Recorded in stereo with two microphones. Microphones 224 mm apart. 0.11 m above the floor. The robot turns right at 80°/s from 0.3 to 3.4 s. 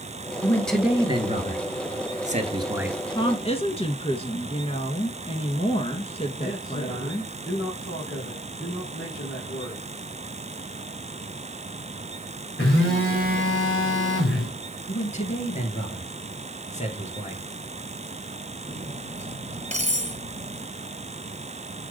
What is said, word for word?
Went today then, brother, said his wife. Tom isn't in prison, you know, anymore, said Beth. Yes, said I. Do not talk of it. Do not mention that word. Went today then, brother, said his wife.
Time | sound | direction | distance
0.4 | a man speaking | 155° left | 1.3 m
3.1 | a woman speaking | 20° left (ahead or behind) | 1.2 m
6.4 | a man speaking | 40° left (ahead or behind) | 3.5 m
12.6 | a phone buzzing | 60° left (ahead or behind) | 3.5 m
14.9 | a man speaking | 30° left (ahead or behind) | 2.5 m
18.7 | cutlery clinking | 30° right (ahead or behind) | 1.1 m